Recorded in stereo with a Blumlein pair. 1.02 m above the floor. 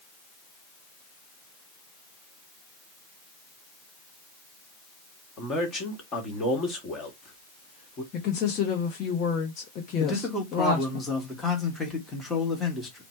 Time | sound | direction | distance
5.4 | a man speaking | 25° left | 1.3 m
8.1 | a woman speaking | 30° left | 0.8 m
10.0 | a man speaking | 5° left | 1.2 m